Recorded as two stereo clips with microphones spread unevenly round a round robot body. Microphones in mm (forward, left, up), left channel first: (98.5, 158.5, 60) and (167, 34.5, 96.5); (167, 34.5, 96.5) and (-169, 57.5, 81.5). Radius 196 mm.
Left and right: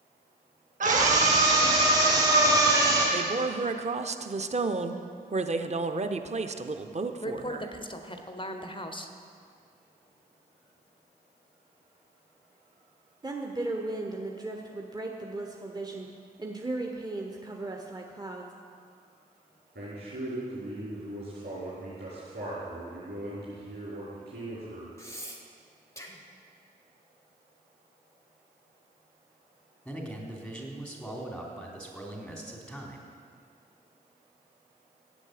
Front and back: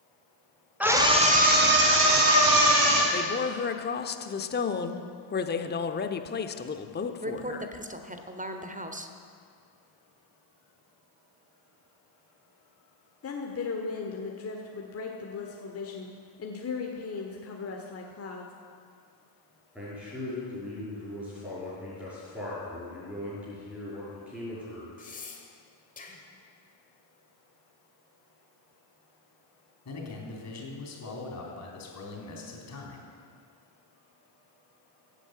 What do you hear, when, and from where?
0.8 s a scream: 100° right, 1.8 m; by 3.0 s 140° right, 4 m
3.1 s a woman speaking: 40° right, 0.9 m
7.2 s a woman speaking: 115° left, 1.3 m
13.2 s a woman speaking: 10° left, 1.5 m
19.8 s a man speaking: 95° right, 6 m
25.0 s breathing: 60° left, 2 m
29.9 s a man speaking: 40° left, 3.5 m